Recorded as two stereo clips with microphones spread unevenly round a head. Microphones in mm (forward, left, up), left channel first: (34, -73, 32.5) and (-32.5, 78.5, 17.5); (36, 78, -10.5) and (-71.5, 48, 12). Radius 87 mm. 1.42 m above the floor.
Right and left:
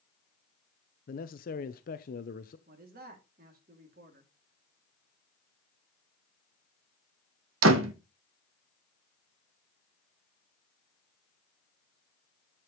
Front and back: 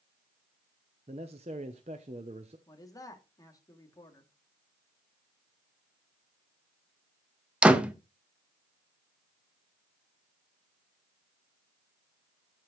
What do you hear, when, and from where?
1.1 s a man speaking: 110° right, 0.6 m
2.7 s a man speaking: 75° left, 2.5 m
7.6 s a door slam: 120° left, 1.2 m